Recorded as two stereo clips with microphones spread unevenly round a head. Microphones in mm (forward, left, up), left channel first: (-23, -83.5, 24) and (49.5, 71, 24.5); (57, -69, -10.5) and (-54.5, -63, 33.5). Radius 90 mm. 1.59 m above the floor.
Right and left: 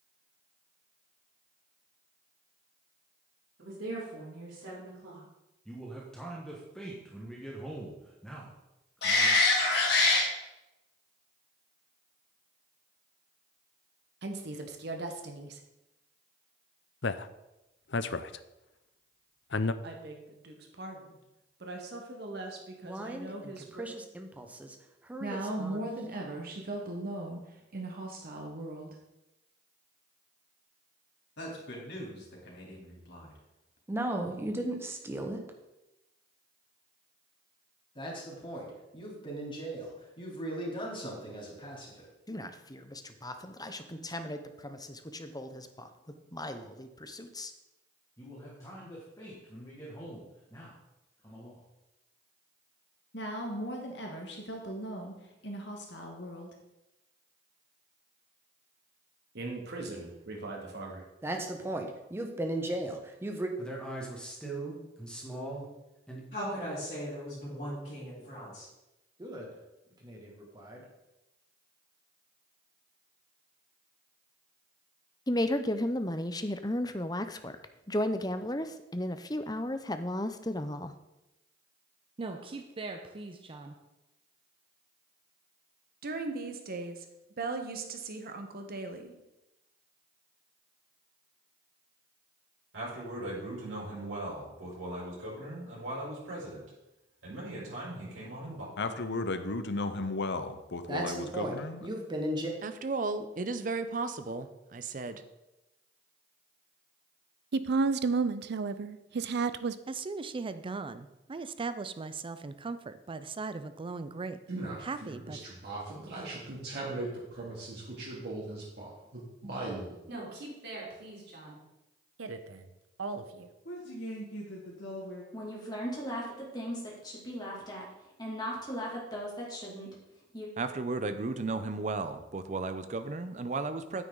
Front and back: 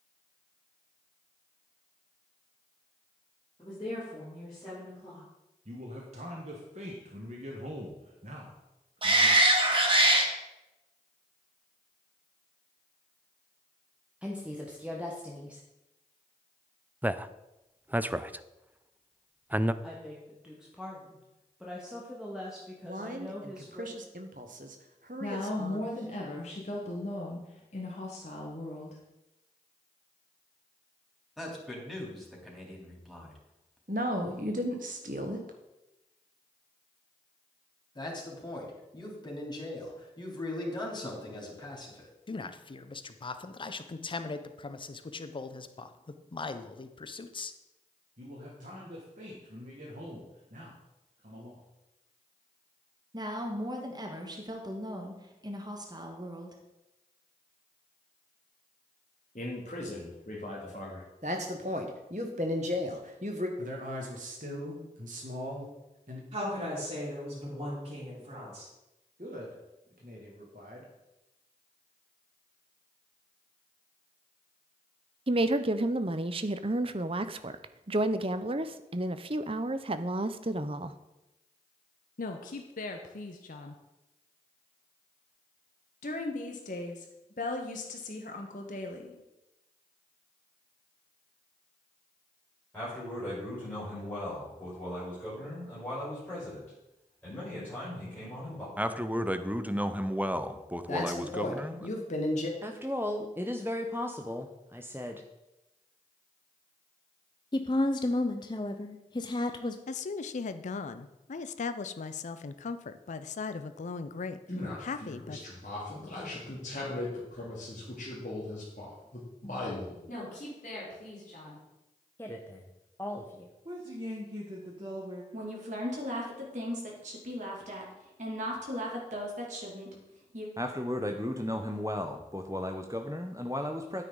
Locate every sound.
3.6 s a woman speaking: 60° left, 5 m; by 5.3 s 70° left, 4 m
5.7 s a man speaking: 160° left, 1.2 m
9.0 s a shout: 145° right, 3 m
14.2 s a woman speaking: 95° left, 1.2 m
17.0 s a man speaking: 125° right, 0.5 m
19.8 s a woman speaking: 95° left, 1.6 m
22.8 s a man speaking: 145° left, 1.0 m
25.2 s a woman speaking: 30° left, 1.4 m
31.4 s a man speaking: 95° right, 3.5 m
33.9 s a woman speaking: 140° left, 1.2 m
38.0 s a man speaking: 55° right, 3.5 m
42.3 s a man speaking: 45° right, 0.9 m
48.2 s a man speaking: 170° left, 2.0 m
53.1 s a woman speaking: 140° right, 1.4 m
59.4 s a man speaking: 40° left, 2.5 m
61.2 s a man speaking: 140° left, 1.1 m
63.6 s a man speaking: 160° left, 2 m
66.3 s a woman speaking: 170° right, 5 m
69.2 s a man speaking: 135° left, 2 m
75.3 s a woman speaking: 175° left, 0.5 m
82.2 s a woman speaking: 5° left, 0.7 m
86.0 s a woman speaking: 30° left, 1.3 m
92.7 s a man speaking: 80° left, 5.5 m
98.8 s a man speaking: 100° right, 0.8 m
100.9 s a man speaking: straight ahead, 1.9 m
102.6 s a woman speaking: 110° left, 0.7 m
107.5 s a woman speaking: 50° left, 0.6 m
109.9 s a woman speaking: 5° left, 0.6 m
114.5 s a man speaking: 40° left, 2.5 m
120.1 s a woman speaking: 40° left, 4 m
122.2 s a woman speaking: 80° left, 1.0 m
123.7 s a woman speaking: 140° right, 1.9 m
125.3 s a woman speaking: 175° left, 2.5 m
130.6 s a man speaking: 115° left, 0.7 m